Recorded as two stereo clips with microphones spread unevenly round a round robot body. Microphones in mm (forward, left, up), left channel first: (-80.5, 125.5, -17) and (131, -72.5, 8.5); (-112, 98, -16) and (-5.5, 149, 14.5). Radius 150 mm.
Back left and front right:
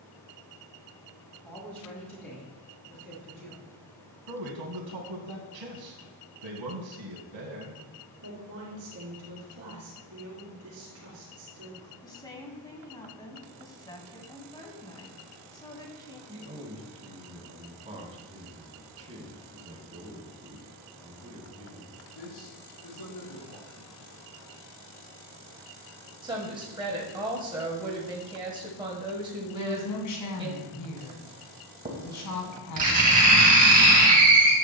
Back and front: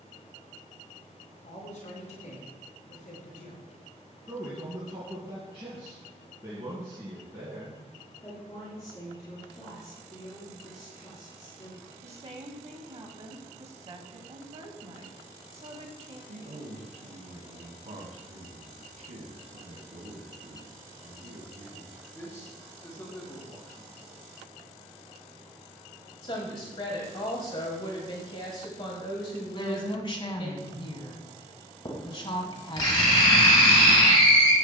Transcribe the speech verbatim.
All was ready today, the fifth of June. Throw it on the top of that chest. They won't see it there. But one seemed to have flashed through distrust still. The same thing happened with Beckett and Birdnight. So did Tim. He always appeared when Forrest visited kids with their gold teeth. And he agreed. This is a little one. Some discredit also would have been cast upon those who lived. There was no sharing here. The shock had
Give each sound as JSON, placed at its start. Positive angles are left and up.
{"t": 1.4, "sound": "a man speaking", "azimuth_deg": -140, "distance_m": 3.5}
{"t": 4.3, "sound": "a man speaking", "azimuth_deg": -50, "distance_m": 2.5}
{"t": 8.2, "sound": "a woman speaking", "azimuth_deg": -85, "distance_m": 3.0}
{"t": 12.0, "sound": "a woman speaking", "azimuth_deg": 60, "distance_m": 2.5}
{"t": 16.3, "sound": "a man speaking", "azimuth_deg": 25, "distance_m": 2.5}
{"t": 22.1, "sound": "a man speaking", "azimuth_deg": 135, "distance_m": 4.0}
{"t": 26.2, "sound": "a woman speaking", "azimuth_deg": -120, "distance_m": 1.5}
{"t": 29.5, "sound": "a woman speaking", "azimuth_deg": 165, "distance_m": 3.0}
{"t": 31.9, "sound": "writing", "azimuth_deg": -105, "distance_m": 2.0}